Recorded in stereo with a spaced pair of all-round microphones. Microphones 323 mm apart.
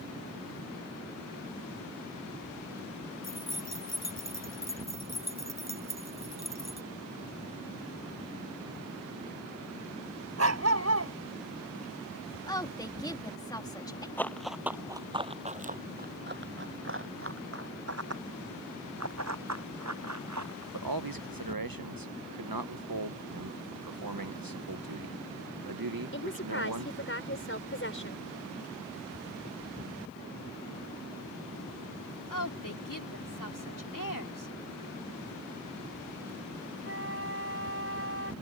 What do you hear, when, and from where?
3.2 s keys jangling: 50° left (ahead or behind)
10.4 s a dog barking: 50° right (ahead or behind)
12.5 s a woman speaking: 10° left (ahead or behind)
14.2 s running footsteps: 5° left (ahead or behind); by 20.6 s 55° right (ahead or behind)
20.7 s a man speaking: 85° right
26.1 s a woman speaking: 35° left (ahead or behind)
32.3 s a woman speaking: 70° left (ahead or behind)
36.8 s a flute: 40° right (ahead or behind)